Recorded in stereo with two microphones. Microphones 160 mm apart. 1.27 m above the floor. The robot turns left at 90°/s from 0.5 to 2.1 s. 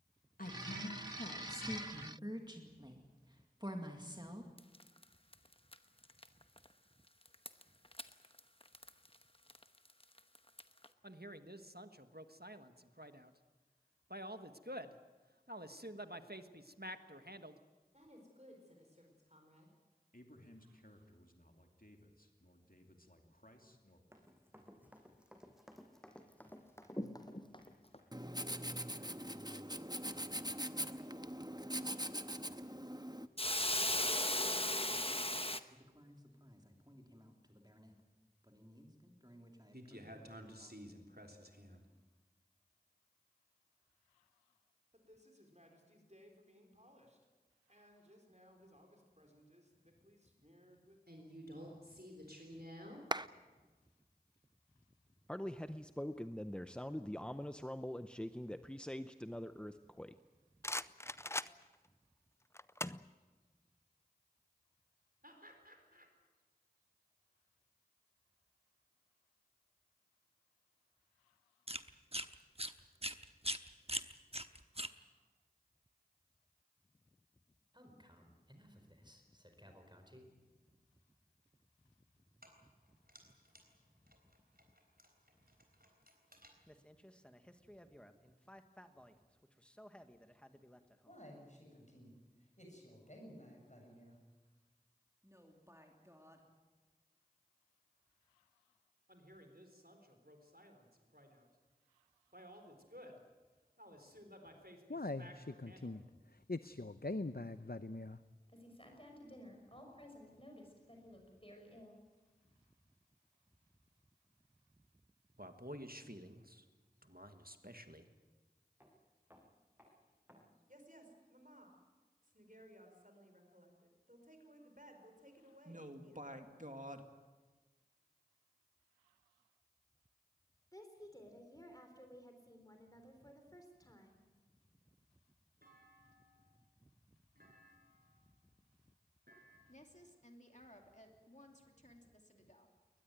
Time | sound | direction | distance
0.4 | a woman speaking | 115° left | 2.5 m
4.6 | frying | 35° left (ahead or behind) | 1.0 m
11.0 | a man speaking | 85° right | 1.3 m
17.9 | a woman speaking | 45° right (ahead or behind) | 4.5 m
20.1 | a man speaking | 65° left (ahead or behind) | 2.5 m
24.1 | running footsteps | 15° right (ahead or behind) | 3.5 m
28.1 | writing | 25° right (ahead or behind) | 0.8 m
33.4 | a hiss | 35° left (ahead or behind) | 0.9 m
35.7 | a man speaking | 25° right (ahead or behind) | 3.5 m
39.7 | a man speaking | 85° right | 3.5 m
44.9 | a man speaking | 45° right (ahead or behind) | 4.5 m
51.1 | a woman speaking | 85° right | 3.5 m
53.1 | a clap | 25° right (ahead or behind) | 0.6 m
55.3 | a man speaking | 5° left (ahead or behind) | 0.6 m
60.6 | a rattle | 15° left (ahead or behind) | 0.5 m
65.2 | laughter | 65° right (ahead or behind) | 5 m
71.7 | chewing | 40° right (ahead or behind) | 0.9 m
77.7 | a man speaking | 30° right (ahead or behind) | 4.5 m
82.4 | keys jangling | 70° right (ahead or behind) | 4 m
86.7 | a man speaking | 5° left (ahead or behind) | 1.6 m
91.1 | a man speaking | 50° left (ahead or behind) | 7.5 m
95.2 | a woman speaking | 15° right (ahead or behind) | 3 m
99.1 | a man speaking | 75° right (ahead or behind) | 3.5 m
104.9 | a man speaking | 75° left (ahead or behind) | 0.6 m
108.5 | a woman speaking | 35° left (ahead or behind) | 6 m
115.4 | a man speaking | 70° right (ahead or behind) | 1.8 m
118.8 | footsteps | 15° right (ahead or behind) | 9 m
120.7 | a woman speaking | 60° right (ahead or behind) | 4.5 m
125.7 | a woman speaking | 55° right (ahead or behind) | 2 m
130.7 | a woman speaking | 25° left (ahead or behind) | 3.5 m
135.6 | a clunk | 70° right (ahead or behind) | 6.5 m
139.7 | a woman speaking | 50° left (ahead or behind) | 3 m